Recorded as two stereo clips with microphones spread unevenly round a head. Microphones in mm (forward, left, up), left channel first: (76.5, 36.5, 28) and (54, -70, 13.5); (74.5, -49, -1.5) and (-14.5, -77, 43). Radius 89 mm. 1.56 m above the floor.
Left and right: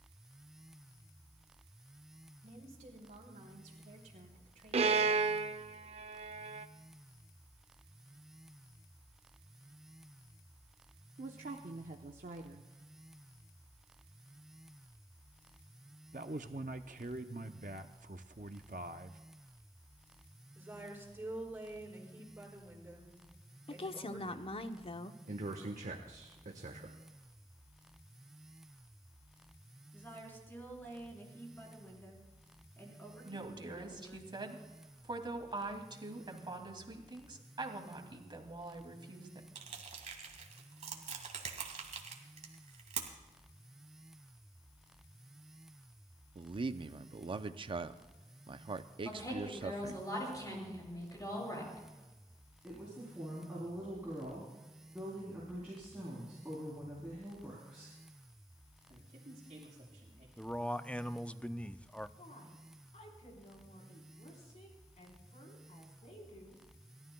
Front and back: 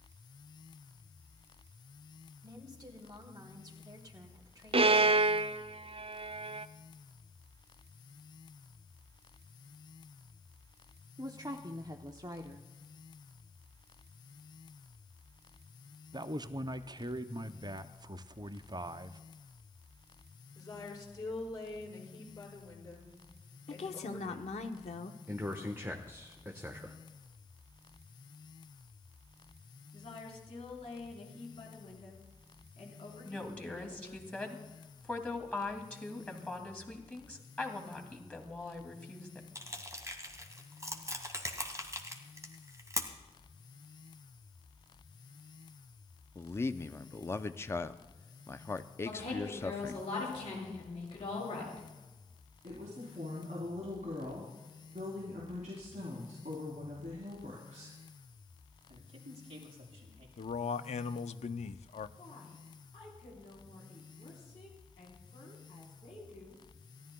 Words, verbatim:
Men stood in long lines for their turn at the train station. He was tracking the headless rider. That was when I carried my bat for forty-five. Desire still lay in the heap by the window. I guess he'll not mind, though. Endorsing checks, et cetera. Desire still lay in the heap by the window, and over. No, dearest, he said, for though I, too, am fond of sweet things, I will not eat them while I refuse them. Believe me, my beloved child, my heart aches okay, for your suffering. Okay, a lot of candy and make it all right. It was the form of a little girl building a bridge of stones over one of the hill works. The kitten's cable section. The raw animals beneath are. Why, I could no more eat worsted and fruit as they do.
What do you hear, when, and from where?
2.4 s a woman speaking: 115° right, 3.5 m
4.7 s a violin: 125° right, 0.5 m
11.2 s a woman speaking: 120° right, 0.9 m
16.1 s a man speaking: 140° right, 0.6 m
20.6 s a woman speaking: 30° right, 6 m
23.7 s a woman speaking: 45° left, 0.9 m
25.3 s a man speaking: 95° right, 1.3 m
29.9 s a woman speaking: 5° left, 4 m
33.2 s a woman speaking: 60° right, 2.5 m
39.5 s crushing: 100° right, 2 m
46.4 s a man speaking: 60° right, 0.6 m
49.0 s a woman speaking: 20° left, 8 m
52.6 s a woman speaking: 175° left, 3.5 m
58.9 s a man speaking: 155° right, 6.5 m
60.4 s a man speaking: 5° left, 0.6 m
62.2 s a woman speaking: 60° left, 4 m